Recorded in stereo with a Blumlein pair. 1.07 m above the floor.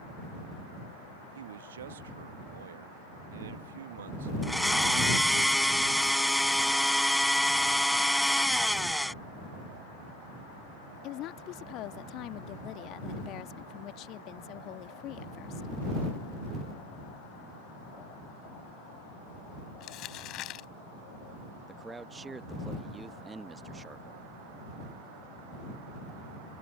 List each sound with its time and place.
1.3 s a man speaking: 60° right
4.4 s a blender: straight ahead
11.0 s a woman speaking: 35° left
19.8 s crumpling: 35° left
21.7 s a man speaking: 10° right